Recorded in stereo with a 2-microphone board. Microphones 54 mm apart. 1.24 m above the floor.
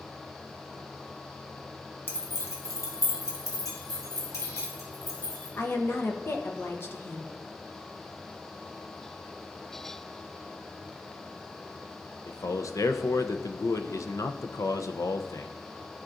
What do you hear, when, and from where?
2.1 s keys jangling: 45° left (ahead or behind), 1.1 m; by 5.5 s 55° left (ahead or behind), 2.5 m
5.6 s a woman speaking: 50° left (ahead or behind), 0.9 m
12.3 s a man speaking: 75° left (ahead or behind), 0.6 m